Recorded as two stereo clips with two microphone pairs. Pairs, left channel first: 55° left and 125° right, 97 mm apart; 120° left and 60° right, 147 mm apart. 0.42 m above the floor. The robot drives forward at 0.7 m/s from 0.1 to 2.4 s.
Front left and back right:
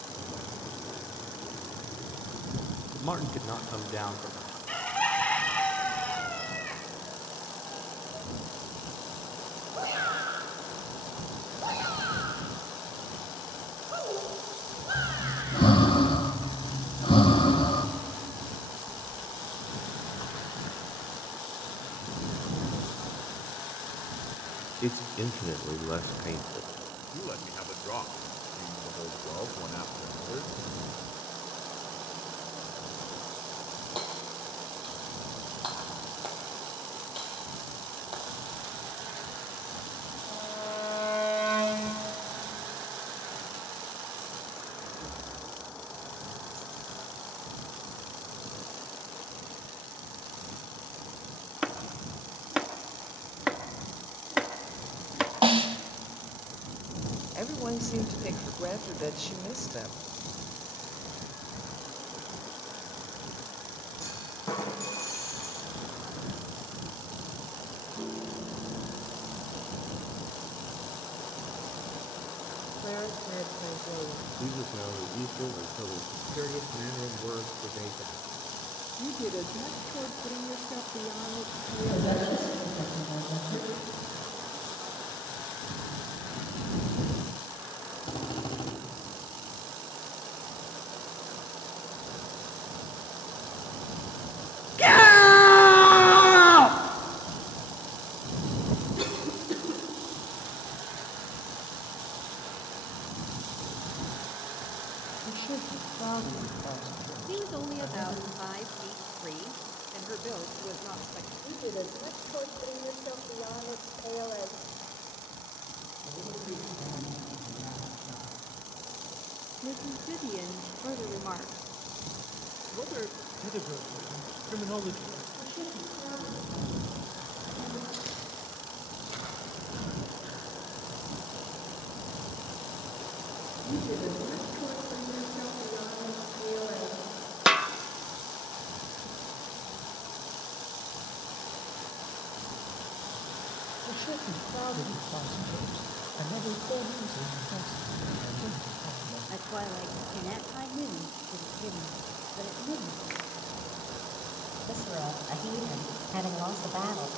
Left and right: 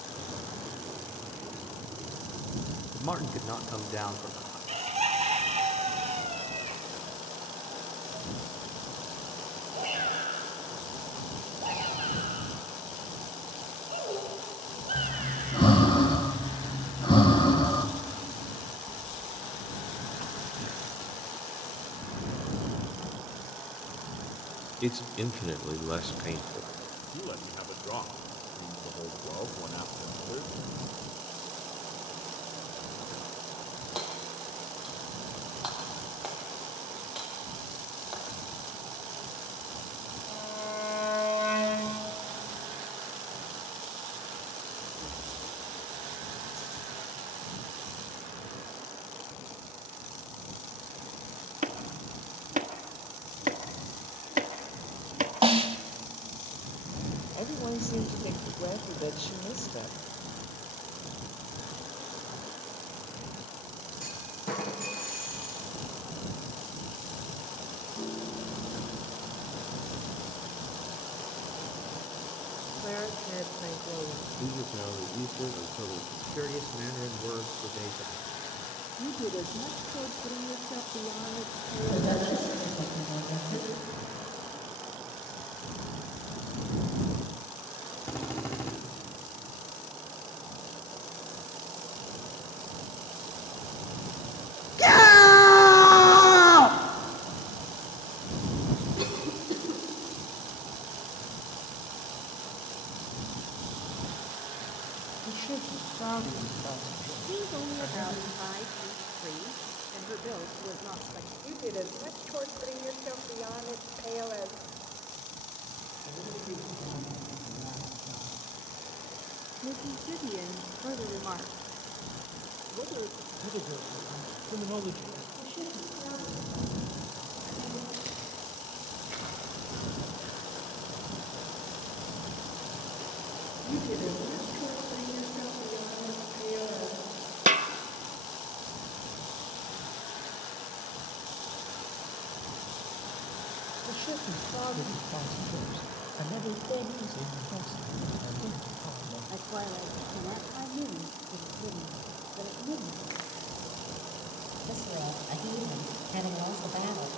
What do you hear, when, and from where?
2.9 s a man speaking: 70° left, 1.2 m
4.7 s a bird: 20° right, 0.7 m
9.7 s a shout: 80° right, 4.5 m
14.9 s breathing: 65° left, 1.2 m
18.9 s a splash: 90° left, 3 m
24.8 s a man speaking: 35° left, 0.8 m
27.1 s a man speaking: 90° left, 1.1 m
34.0 s hammering: 145° right, 4.5 m
40.3 s a violin: 135° left, 9.5 m
45.0 s keys jangling: 125° right, 6.5 m
51.6 s chopping: 40° right, 1.2 m
55.4 s a snare drum: 105° right, 1.0 m
57.4 s a woman speaking: 145° left, 1.4 m
64.0 s a clunk: 110° left, 4.5 m
68.0 s a piano: 130° left, 1.1 m
72.8 s a woman speaking: 50° left, 1.0 m
74.4 s a man speaking: 100° left, 0.9 m
76.1 s a man speaking: 130° right, 1.1 m
79.0 s a woman speaking: 105° left, 1.2 m
81.9 s a woman speaking: 80° left, 7.5 m
88.1 s a drill: 50° left, 1.9 m
94.8 s a scream: 95° left, 0.9 m
99.0 s a cough: 115° right, 3.5 m
105.2 s a woman speaking: 60° left, 2 m
107.3 s a woman speaking: 25° right, 0.8 m
111.4 s a woman speaking: 20° left, 1.6 m
116.0 s a man speaking: 145° left, 8.5 m
119.6 s a woman speaking: 5° right, 0.8 m
122.7 s a man speaking: 35° right, 1.1 m
125.4 s a woman speaking: 165° right, 8.5 m
127.9 s chewing: 135° right, 8 m
133.6 s a woman speaking: 120° left, 6.5 m
137.5 s a snare drum: 40° right, 0.9 m
143.9 s a woman speaking: 75° left, 1.5 m
149.3 s a woman speaking: 20° right, 1.1 m
153.1 s a pop: 130° left, 1.5 m
154.7 s a woman speaking: 60° right, 2.5 m